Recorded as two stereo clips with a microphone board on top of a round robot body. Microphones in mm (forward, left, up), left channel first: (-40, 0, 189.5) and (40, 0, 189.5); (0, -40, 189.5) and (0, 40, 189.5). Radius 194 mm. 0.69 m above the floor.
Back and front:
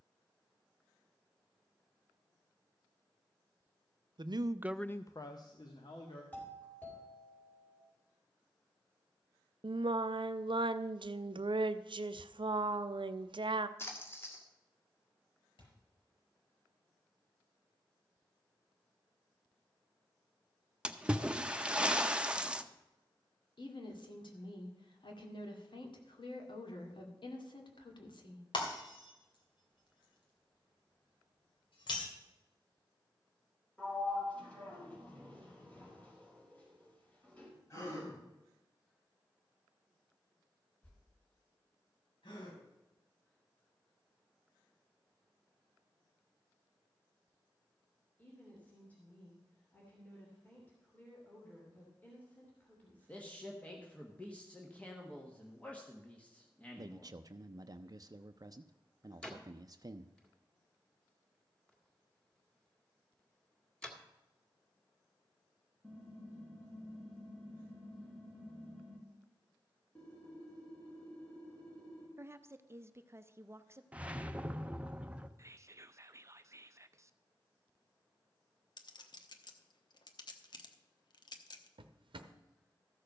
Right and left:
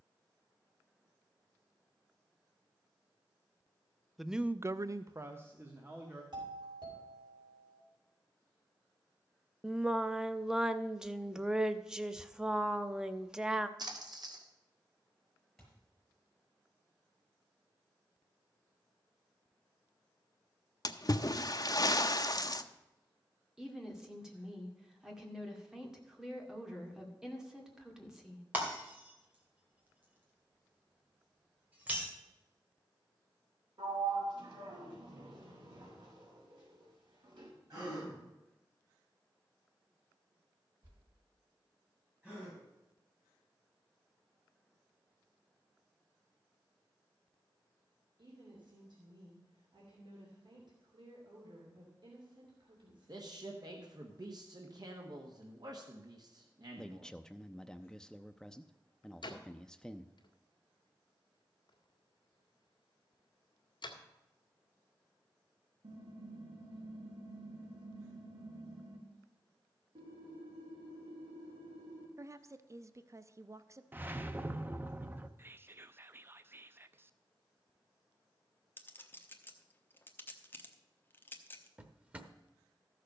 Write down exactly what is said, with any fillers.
The new governing press is an oligarchy. My London Bridge is falling down. Even it seemed to me I could note a faint, clear odor of innocent potency. This ship ain't for beasts and cannibals and worse than beasts. And the children and Madame Goesler were present, and also Phineas Finn. Perhaps it is because he walks up.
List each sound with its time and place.
4.2 s a man speaking: 5° left, 0.8 m; by 6.2 s 155° left, 2.0 m
6.3 s a doorbell: 110° left, 5 m
9.6 s singing: 10° left, 0.5 m
13.8 s a splash: 120° left, 2.0 m
15.6 s a thud: 175° right, 5.5 m
20.9 s a splash: 75° right, 0.9 m
23.6 s a woman speaking: 175° left, 2.5 m
28.5 s breaking glass: 160° left, 2.5 m
33.8 s a sliding door: 105° left, 4.5 m
37.7 s a gasp: 130° left, 6.5 m
40.8 s a whoosh: 105° left, 2.5 m
42.2 s a gasp: 165° left, 4.5 m
48.2 s a woman speaking: 110° left, 3 m
53.1 s a man speaking: 110° left, 1.6 m
56.8 s a man speaking: 10° right, 0.6 m
59.2 s a door slam: 100° right, 1.8 m
65.8 s typing on a keyboard: 105° left, 3 m
72.2 s a woman speaking: 50° left, 0.7 m
73.9 s a whoosh: 55° left, 0.9 m
75.4 s whispering: 40° left, 0.6 m
78.8 s a clink: 155° right, 1.1 m
81.8 s a drawer: 20° left, 0.8 m